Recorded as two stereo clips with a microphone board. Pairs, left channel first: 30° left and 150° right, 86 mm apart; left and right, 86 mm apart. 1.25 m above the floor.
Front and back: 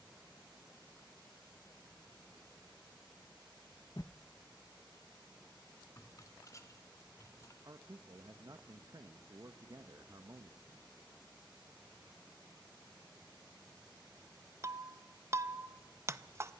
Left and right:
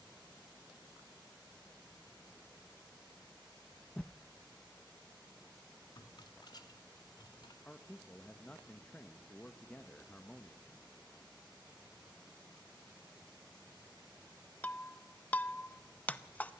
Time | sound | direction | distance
4.0 | a whoosh | 15° left | 0.6 m
6.0 | a rattle | 75° left | 1.4 m
7.7 | a man speaking | 165° left | 1.1 m
14.6 | breaking glass | 160° left | 0.7 m